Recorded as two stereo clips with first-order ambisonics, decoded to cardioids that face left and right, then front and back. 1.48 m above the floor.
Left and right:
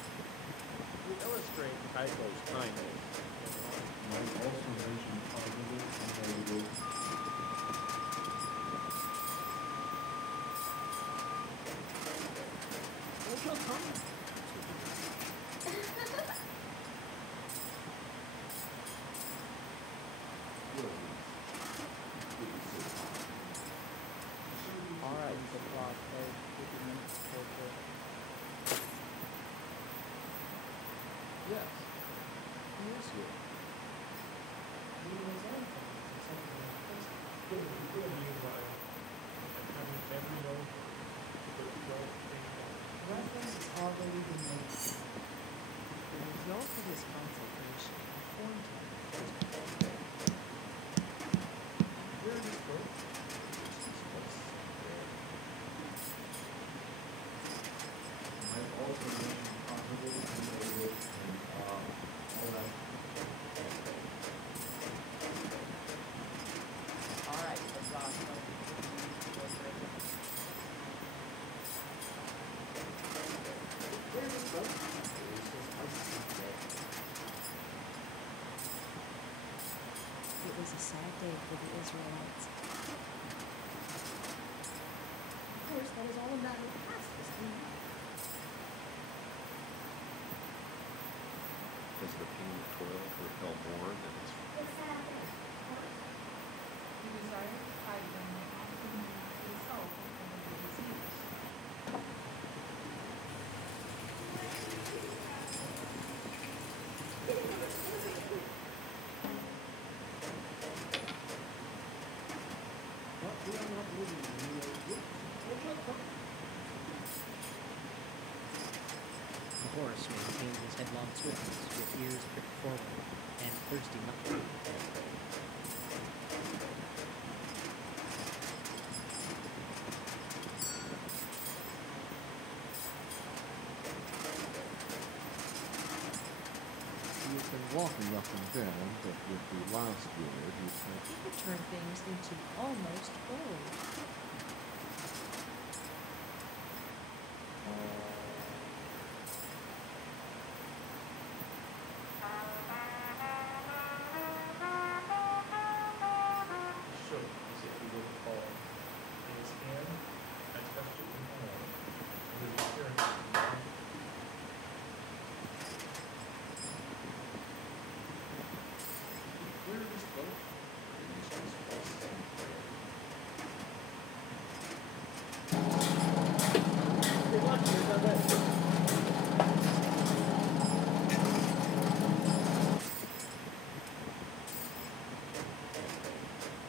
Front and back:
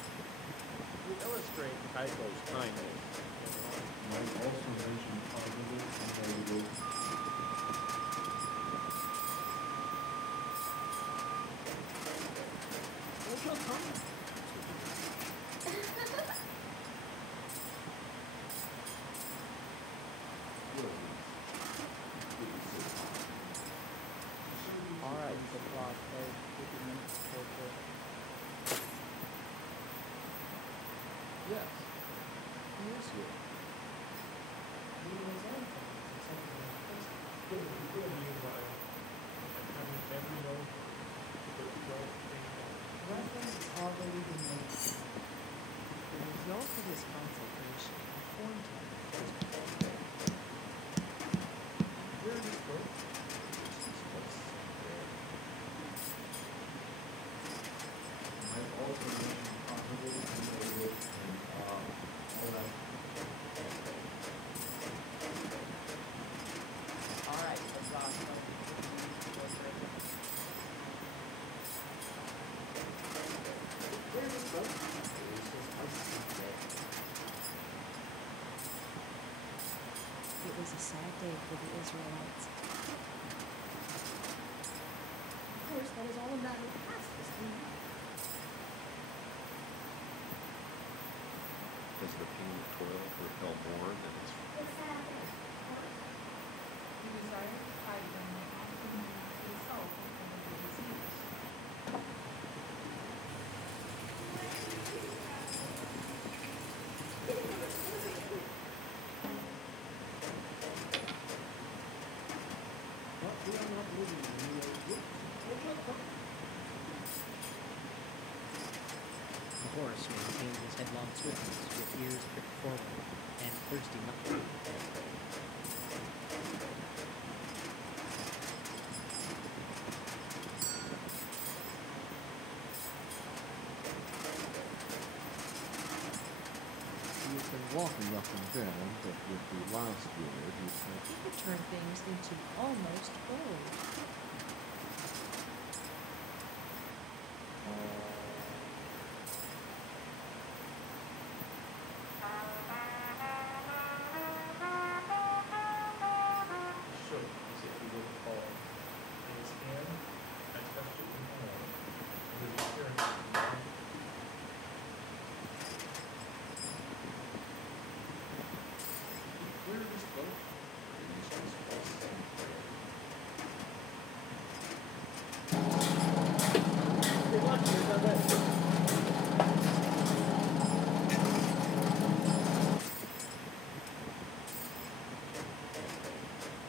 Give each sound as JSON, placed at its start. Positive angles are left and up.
{"t": 1.0, "sound": "a man speaking", "azimuth_deg": 115, "distance_m": 1.9}
{"t": 4.0, "sound": "a man speaking", "azimuth_deg": 50, "distance_m": 4.0}
{"t": 6.8, "sound": "a flute", "azimuth_deg": 135, "distance_m": 1.1}
{"t": 13.2, "sound": "a man speaking", "azimuth_deg": -40, "distance_m": 0.7}
{"t": 15.7, "sound": "a giggle", "azimuth_deg": 125, "distance_m": 4.5}
{"t": 20.7, "sound": "a man speaking", "azimuth_deg": -35, "distance_m": 3.5}
{"t": 25.0, "sound": "a woman speaking", "azimuth_deg": 85, "distance_m": 0.5}
{"t": 28.7, "sound": "a gunshot", "azimuth_deg": 75, "distance_m": 1.0}
{"t": 31.4, "sound": "a man speaking", "azimuth_deg": 120, "distance_m": 1.9}
{"t": 35.0, "sound": "a man speaking", "azimuth_deg": -45, "distance_m": 7.0}
{"t": 37.5, "sound": "a man speaking", "azimuth_deg": -55, "distance_m": 7.5}
{"t": 43.0, "sound": "a woman speaking", "azimuth_deg": -70, "distance_m": 6.5}
{"t": 44.7, "sound": "cutlery clinking", "azimuth_deg": -10, "distance_m": 1.7}
{"t": 46.1, "sound": "a woman speaking", "azimuth_deg": 50, "distance_m": 1.0}
{"t": 49.4, "sound": "tapping", "azimuth_deg": -100, "distance_m": 0.6}
{"t": 52.0, "sound": "a man speaking", "azimuth_deg": 75, "distance_m": 4.5}
{"t": 58.4, "sound": "a man speaking", "azimuth_deg": -40, "distance_m": 8.0}
{"t": 67.3, "sound": "a woman speaking", "azimuth_deg": 5, "distance_m": 2.5}
{"t": 73.9, "sound": "a man speaking", "azimuth_deg": 40, "distance_m": 5.5}
{"t": 80.4, "sound": "a woman speaking", "azimuth_deg": 110, "distance_m": 1.2}
{"t": 85.5, "sound": "a man speaking", "azimuth_deg": 85, "distance_m": 3.0}
{"t": 92.0, "sound": "a man speaking", "azimuth_deg": 30, "distance_m": 1.4}
{"t": 94.5, "sound": "a woman speaking", "azimuth_deg": -60, "distance_m": 7.5}
{"t": 97.0, "sound": "a woman speaking", "azimuth_deg": -35, "distance_m": 6.5}
{"t": 101.9, "sound": "a sliding door", "azimuth_deg": 45, "distance_m": 1.4}
{"t": 103.2, "sound": "a running tap", "azimuth_deg": 100, "distance_m": 4.5}
{"t": 107.3, "sound": "laughter", "azimuth_deg": -80, "distance_m": 1.3}
{"t": 109.2, "sound": "a snare drum", "azimuth_deg": 75, "distance_m": 1.4}
{"t": 110.9, "sound": "a dropped coin", "azimuth_deg": 170, "distance_m": 1.0}
{"t": 113.2, "sound": "a man speaking", "azimuth_deg": 0, "distance_m": 1.4}
{"t": 115.4, "sound": "a man speaking", "azimuth_deg": -40, "distance_m": 7.5}
{"t": 119.6, "sound": "a man speaking", "azimuth_deg": -45, "distance_m": 0.7}
{"t": 124.2, "sound": "a cough", "azimuth_deg": 0, "distance_m": 5.0}
{"t": 130.6, "sound": "a bell", "azimuth_deg": 160, "distance_m": 1.4}
{"t": 137.2, "sound": "a man speaking", "azimuth_deg": -120, "distance_m": 0.8}
{"t": 141.1, "sound": "a woman speaking", "azimuth_deg": 175, "distance_m": 1.3}
{"t": 147.7, "sound": "a guitar", "azimuth_deg": 115, "distance_m": 1.1}
{"t": 152.2, "sound": "a trumpet", "azimuth_deg": 65, "distance_m": 7.5}
{"t": 156.8, "sound": "a man speaking", "azimuth_deg": -40, "distance_m": 5.5}
{"t": 162.6, "sound": "a clap", "azimuth_deg": -100, "distance_m": 3.0}
{"t": 169.4, "sound": "a man speaking", "azimuth_deg": 40, "distance_m": 3.0}
{"t": 175.5, "sound": "hammering", "azimuth_deg": 55, "distance_m": 0.6}